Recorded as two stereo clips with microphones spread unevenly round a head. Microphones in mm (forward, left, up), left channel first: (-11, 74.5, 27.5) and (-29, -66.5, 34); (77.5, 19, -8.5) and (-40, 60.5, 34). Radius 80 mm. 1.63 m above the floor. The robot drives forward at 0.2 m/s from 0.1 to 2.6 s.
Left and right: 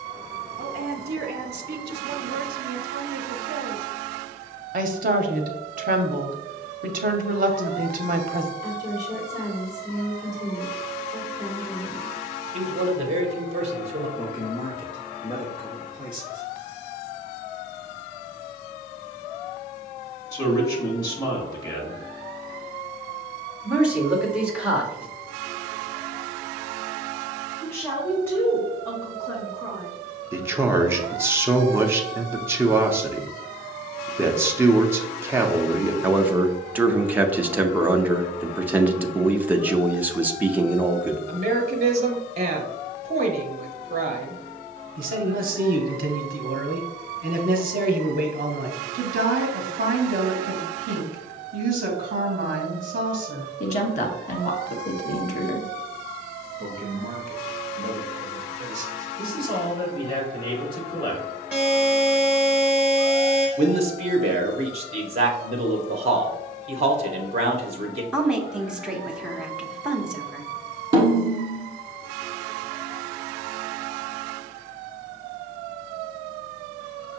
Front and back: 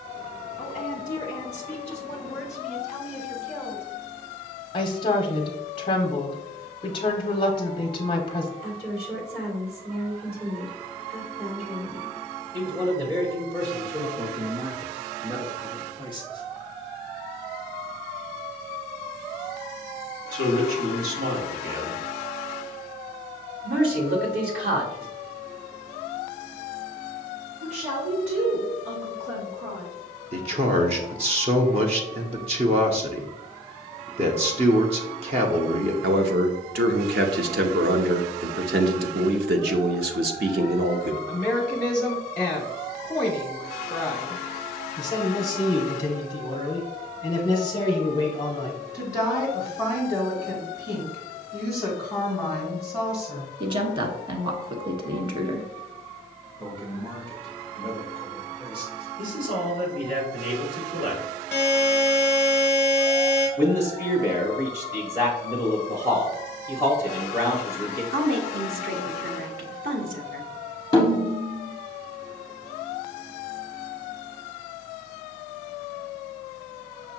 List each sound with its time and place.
0.6 s a woman speaking: 65° right, 0.5 m; by 3.9 s 110° right, 0.5 m
4.7 s a woman speaking: 90° right, 0.5 m
8.6 s a woman speaking: 165° right, 1.9 m
12.5 s a man speaking: 140° right, 1.1 m
14.2 s a man speaking: 130° left, 1.5 m
20.3 s a man speaking: 150° left, 1.6 m
23.6 s a man speaking: straight behind, 1.5 m
27.6 s a woman speaking: 160° left, 0.9 m
30.3 s a man speaking: 170° right, 0.6 m
36.0 s a man speaking: 175° right, 0.5 m
41.3 s a woman speaking: 115° right, 0.8 m
45.0 s a man speaking: 95° right, 0.7 m
48.9 s a woman speaking: 125° right, 1.3 m
53.6 s a woman speaking: 120° left, 1.0 m
56.6 s a man speaking: 135° right, 0.8 m
59.2 s a man speaking: 140° left, 2 m
61.5 s a buzzer: 165° right, 1.5 m
63.6 s a man speaking: 135° right, 0.9 m
68.1 s a woman speaking: straight behind, 0.8 m
70.9 s a snare drum: 100° right, 1.3 m